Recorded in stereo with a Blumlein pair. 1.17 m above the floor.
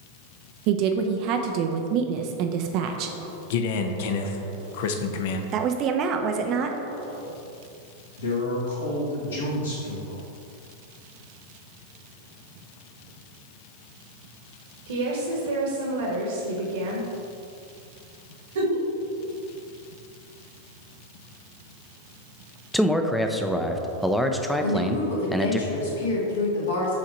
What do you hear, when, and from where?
0.7 s a woman speaking: 40° right, 0.5 m
3.5 s a man speaking: 50° left, 0.8 m
5.5 s a woman speaking: 35° right, 0.7 m
8.2 s a man speaking: 65° left, 2 m
14.9 s a woman speaking: 60° right, 1.3 m
18.6 s a giggle: 55° right, 1.3 m
22.7 s a man speaking: straight ahead, 0.6 m
24.6 s a woman speaking: 65° left, 2 m